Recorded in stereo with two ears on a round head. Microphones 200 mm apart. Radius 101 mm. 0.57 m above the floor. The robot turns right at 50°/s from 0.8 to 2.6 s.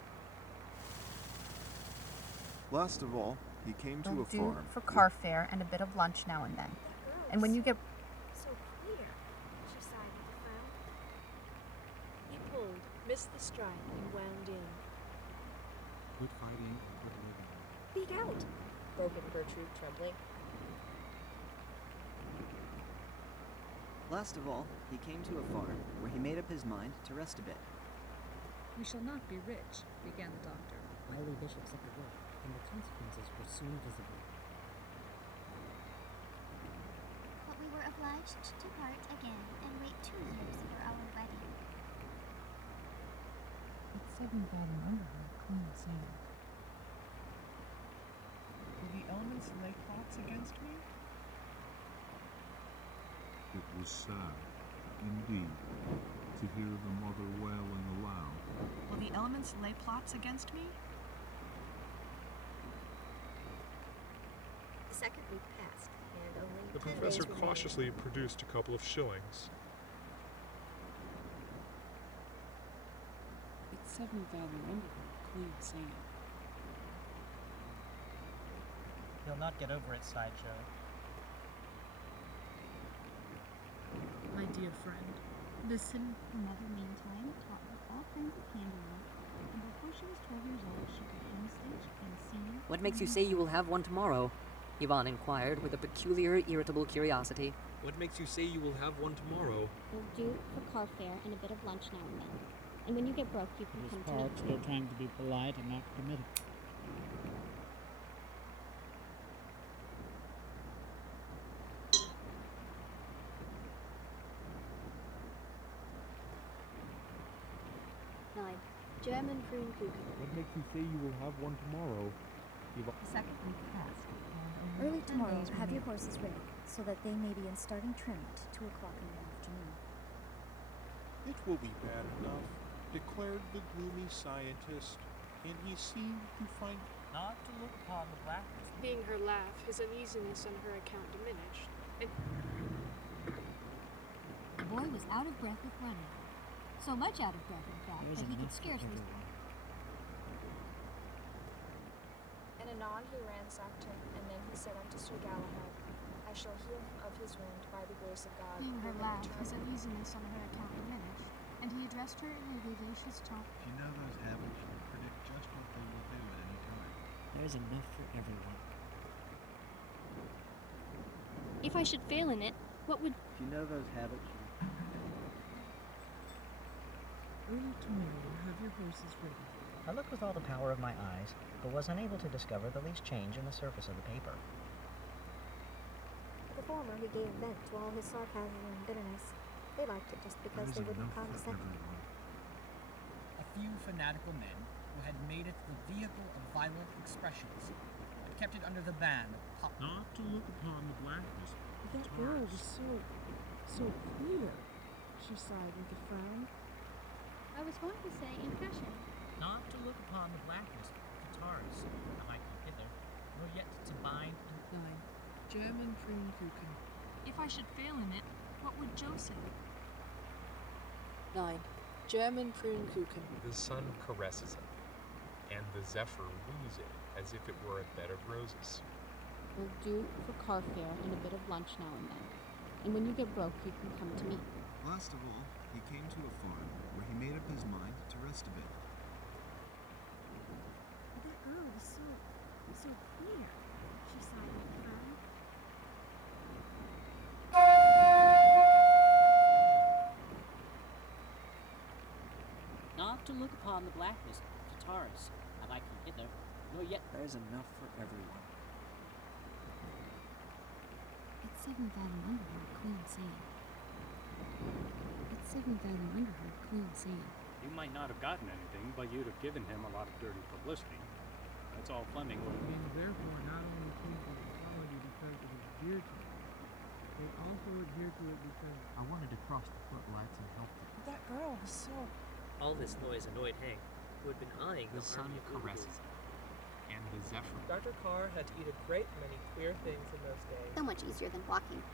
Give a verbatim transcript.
Last of all, he came They'll to a do farm for car fare and a bit of lunch now and then. And when you get so clear, she sighed with a frown. He pulled, missed the strike, and wound in. Good fighting, good living. Speak out, broke in Gertrude, trembling. Last of all, he came to a farm where he made up his mind to rest a bit. We shall not be rich, began the doctor. Wily Bishop set the word, and the consequences were soon visible. But we were obliged to part again and wait two years for our wedding. It's seven bottom under her, clean sand. Will the elements lay plots against me? It was sad, indeed, to hear the mother wailing aloud. Will the elements lay plots against me? The second week passed, and only the ten professor days cautiously remaining. Produced a couple of shillings. It's seven fathom under her, clean sand. He'll not get over it, Sideshow. My dear friend, listen. Her mother, meantime, taught her all kinds of handiwork, and before she was twelve years old, she could hemstitch and seam. What makes you say you will have one tomorrow? Yvonne inquired with a peculiar, irritable curiosity. What makes you say you will have one tomorrow? We'll do for car fare and a bit of lunch now and then. And when you get broke, you can come to me. Still trying to be polite and not committed. Nine. German prune cucumber. What makes you say you will have one tomorrow? The second week passed. Early tomorrow, have your horses ready, so that they may be in starting trim at two o'clock in the afternoon. It will be bad enough, declared the gloomy scientist, and he seemed to find not to look upon the blackness. Being her laugh, his uneasiness on her account diminished. And the boy was out of breath with running. So much out of breath, in fact, that he could scarcely speak. And anon he ransacked him, and then he said unto Sir Galahad, I shall heal him of his wound by the grace of God. Being her laugh, his uneasiness on her account diminished, and he addressed her in a vivacious tone. If you know those habits, you can predict just what they will do at any time. There's enough for everyone. If I should fail in it, what would... If you know those habits, you... Early tomorrow, have your horses ready. I looked with all the power of my eyes, but was unable to discover the least change in the surface of the paper. To the former, he gave vent to all his sarcasm and bitterness. They liked it just because they wouldn't condescend. A few fanatical men who had made it the vehicle of violent expressions, but kept it under the ban of pop. Not to look upon the blackness. But that girl was so, so clear, she sighed with a frown. I was going to say impression. Not to look upon the blackness of guitars, how I come hither, nor yet to bind and... Nine. German prune cucumber. If I should fail in it, what would Joe say? Nine. German prune cucumber. The sun caresses him, and the zephyr woos it as if it were a bed of roses. We'll do for car fare and a bit of lunch now and then. And when you get broke, you can come to me. Last of all, he came to a farm where he made up his mind to rest a bit. That girl was so, so clear, she sighed with a frown. Not to look upon the blackness of guitars, have I come hither, nor yet... There's enough for everyone. It's seven fathom under her, clean sand. It's seven fathom under her, clean sand. You might not have gotten anything, but you'd have given him a lot of dirty publicity. That's all Fleming would have been. Therefore, not only came to equality because it is dear to him, they also adhere to it because I wanted to cross the footlights and help them. But that girl was so... All this noise annoyed Hank, who had been eyeing the, the sun caresses him, and the zephyr. Doctor Carr had to eat a great many queer things in those days. So much easier than walking.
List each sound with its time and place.
2.7 s a man speaking: 10° right (ahead or behind)
4.0 s a woman speaking: 15° left (ahead or behind)
6.8 s a woman speaking: 65° left (ahead or behind)
12.3 s a woman speaking: 30° right (ahead or behind)
16.1 s a man speaking: 80° left
17.9 s a woman speaking: 25° left (ahead or behind)
24.1 s a man speaking: centre (ahead or behind)
28.8 s a woman speaking: 5° left (ahead or behind)
31.1 s a man speaking: 20° left (ahead or behind)
37.5 s a woman speaking: 70° right (ahead or behind)
43.9 s a woman speaking: 60° right (ahead or behind)
48.8 s a woman speaking: 35° left (ahead or behind)
53.5 s a man speaking: 15° right (ahead or behind)
58.9 s a woman speaking: 75° right (ahead or behind)
64.9 s a woman speaking: 55° right (ahead or behind)
66.7 s a man speaking: 50° left (ahead or behind)
73.7 s a woman speaking: 25° right (ahead or behind)
79.2 s a man speaking: 20° right (ahead or behind)
84.3 s a woman speaking: 60° right (ahead or behind)
86.3 s a woman speaking: 30° left (ahead or behind)
92.7 s a man speaking: 10° right (ahead or behind)
97.8 s a man speaking: 55° left (ahead or behind)
99.9 s a woman speaking: 25° left (ahead or behind)
103.7 s a man speaking: 30° right (ahead or behind)
106.3 s scissors: 75° right (ahead or behind)
111.9 s a cowbell: 65° right (ahead or behind)
118.3 s a woman speaking: 5° left (ahead or behind)
120.2 s a man speaking: 10° left (ahead or behind)
123.0 s a woman speaking: 75° right (ahead or behind)
124.8 s a woman speaking: 10° left (ahead or behind)
131.2 s a man speaking: 20° right (ahead or behind)
137.1 s a man speaking: 10° left (ahead or behind)
138.8 s a woman speaking: 40° right (ahead or behind)
142.2 s a drawer: centre (ahead or behind)
144.6 s a woman speaking: 25° left (ahead or behind)
148.0 s a man speaking: 65° left (ahead or behind)
152.6 s a woman speaking: centre (ahead or behind)
158.6 s a woman speaking: 15° left (ahead or behind)
163.5 s a man speaking: 80° left
167.3 s a man speaking: 80° right
171.6 s a woman speaking: 30° left (ahead or behind)
173.3 s a man speaking: 10° right (ahead or behind)
174.6 s a running tap: 45° left (ahead or behind)
177.5 s a woman speaking: 55° right (ahead or behind)
179.9 s a man speaking: 5° left (ahead or behind)
186.5 s a woman speaking: 15° left (ahead or behind)
190.5 s a man speaking: 85° right
193.4 s a man speaking: 45° right (ahead or behind)
199.8 s a man speaking: 60° left (ahead or behind)
201.8 s a woman speaking: 55° right (ahead or behind)
207.5 s a woman speaking: 5° left (ahead or behind)
209.4 s a man speaking: 65° left (ahead or behind)
214.7 s a woman speaking: 85° left
217.2 s a woman speaking: 80° left
221.3 s a woman speaking: 20° right (ahead or behind)
223.4 s a man speaking: 5° left (ahead or behind)
229.6 s a woman speaking: 20° left (ahead or behind)
234.8 s a man speaking: 55° left (ahead or behind)
241.2 s a woman speaking: 75° left (ahead or behind)
247.5 s a flute: 20° right (ahead or behind)
253.0 s a man speaking: 25° left (ahead or behind)
257.1 s a man speaking: 15° right (ahead or behind)
261.4 s a woman speaking: 55° right (ahead or behind)
265.3 s a woman speaking: 65° right (ahead or behind)
267.6 s a man speaking: 5° right (ahead or behind)
272.6 s a man speaking: 80° left
279.0 s a man speaking: 75° left (ahead or behind)
281.0 s a woman speaking: centre (ahead or behind)
282.6 s a man speaking: 50° left (ahead or behind)
284.9 s a man speaking: 5° right (ahead or behind)
287.7 s a woman speaking: 35° right (ahead or behind)
290.8 s a woman speaking: 15° left (ahead or behind)